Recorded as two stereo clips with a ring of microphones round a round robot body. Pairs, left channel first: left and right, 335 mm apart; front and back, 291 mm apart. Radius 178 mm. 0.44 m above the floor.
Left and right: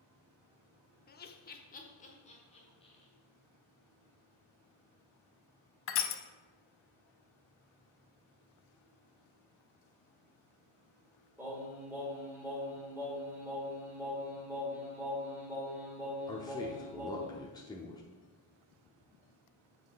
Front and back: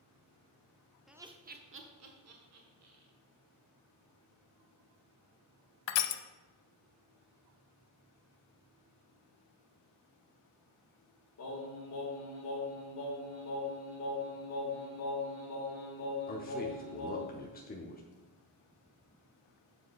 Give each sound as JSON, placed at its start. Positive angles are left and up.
{"t": 1.1, "sound": "laughter", "azimuth_deg": 90, "distance_m": 0.8}
{"t": 5.9, "sound": "crushing", "azimuth_deg": 35, "distance_m": 0.6}
{"t": 11.4, "sound": "singing", "azimuth_deg": -5, "distance_m": 2.0}
{"t": 16.3, "sound": "a man speaking", "azimuth_deg": 20, "distance_m": 0.9}